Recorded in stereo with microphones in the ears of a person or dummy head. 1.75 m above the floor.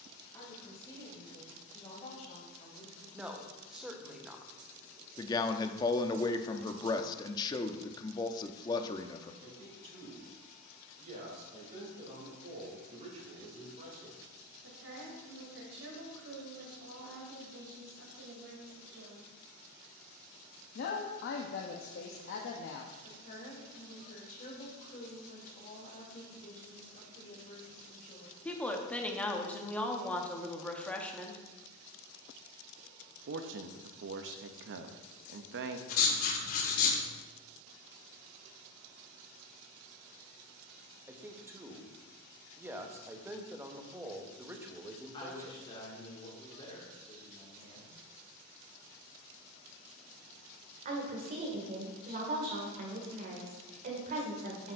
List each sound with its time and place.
0.3 s a woman speaking: 15° left (ahead or behind), 2.5 m; by 3.0 s 45° left (ahead or behind), 3 m
3.1 s a woman speaking: centre (ahead or behind), 0.9 m
5.2 s a man speaking: 25° left (ahead or behind), 0.6 m
9.4 s a man speaking: 40° right (ahead or behind), 3 m
14.6 s a woman speaking: 75° right (ahead or behind), 2.5 m
20.8 s a woman speaking: 65° left (ahead or behind), 0.8 m
23.0 s a woman speaking: 45° left (ahead or behind), 3 m
28.4 s a woman speaking: 10° left (ahead or behind), 0.9 m
33.3 s a man speaking: 60° right (ahead or behind), 0.6 m
35.9 s writing: 50° left (ahead or behind), 1.5 m
41.1 s a man speaking: 10° right (ahead or behind), 0.8 m
45.1 s a man speaking: 30° left (ahead or behind), 1.9 m
50.9 s a woman speaking: 50° right (ahead or behind), 1.9 m